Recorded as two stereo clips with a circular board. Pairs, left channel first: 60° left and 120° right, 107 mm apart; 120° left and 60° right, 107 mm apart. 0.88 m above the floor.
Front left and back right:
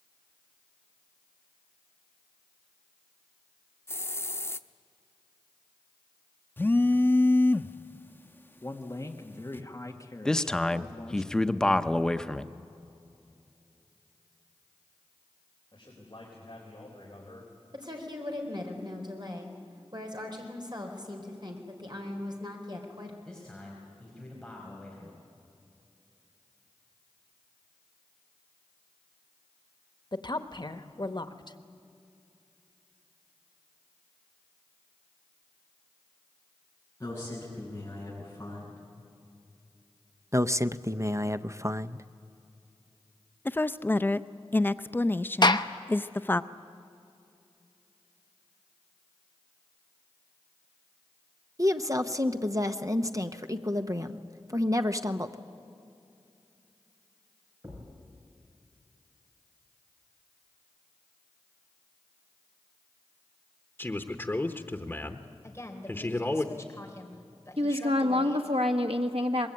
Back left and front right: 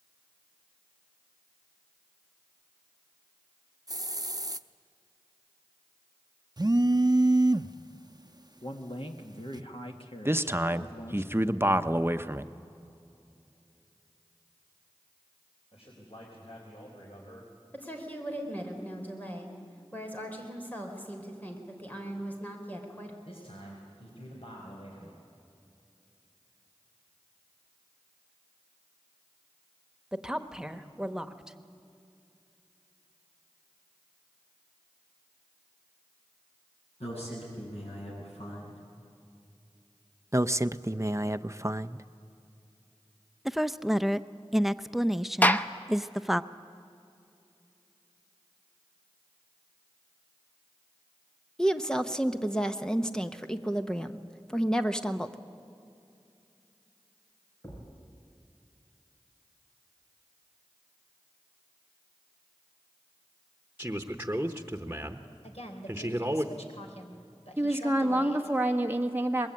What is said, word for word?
One lank and very high carrot. This time, he threw the bottle away from it. I should have liked to have you over, younger. But Sir Hugh would admit of no delay, whereas Archie himself seemed to think that the iron was not yet quite... This time, he threw the bottle away from it. The top pair were locked. No sympathy may I ever find. No sympathy may I ever find. The first letter in explanation is the following. He himself seemed to possess an instinct for equilibrium, for he never stumbled. She was betrothed to the man, Again, and she had always... He was gone long before I knew anything about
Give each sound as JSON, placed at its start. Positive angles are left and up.
{"t": 3.9, "sound": "a hiss", "azimuth_deg": -5, "distance_m": 0.6}
{"t": 6.6, "sound": "a phone buzzing", "azimuth_deg": -10, "distance_m": 0.5}
{"t": 8.6, "sound": "a man speaking", "azimuth_deg": 115, "distance_m": 1.5}
{"t": 10.2, "sound": "a man speaking", "azimuth_deg": -15, "distance_m": 0.7}
{"t": 15.7, "sound": "a man speaking", "azimuth_deg": 105, "distance_m": 4.5}
{"t": 17.7, "sound": "a woman speaking", "azimuth_deg": -165, "distance_m": 4.0}
{"t": 23.2, "sound": "a man speaking", "azimuth_deg": 145, "distance_m": 4.0}
{"t": 30.1, "sound": "a woman speaking", "azimuth_deg": 25, "distance_m": 1.0}
{"t": 37.0, "sound": "a man speaking", "azimuth_deg": 130, "distance_m": 9.5}
{"t": 40.3, "sound": "a man speaking", "azimuth_deg": -90, "distance_m": 0.5}
{"t": 43.5, "sound": "a woman speaking", "azimuth_deg": 25, "distance_m": 0.5}
{"t": 45.4, "sound": "a gunshot", "azimuth_deg": 50, "distance_m": 0.7}
{"t": 51.6, "sound": "a woman speaking", "azimuth_deg": -160, "distance_m": 0.9}
{"t": 57.6, "sound": "a thud", "azimuth_deg": 180, "distance_m": 5.0}
{"t": 63.8, "sound": "a man speaking", "azimuth_deg": 0, "distance_m": 0.9}
{"t": 65.4, "sound": "a woman speaking", "azimuth_deg": 125, "distance_m": 3.0}
{"t": 67.6, "sound": "a woman speaking", "azimuth_deg": -125, "distance_m": 1.6}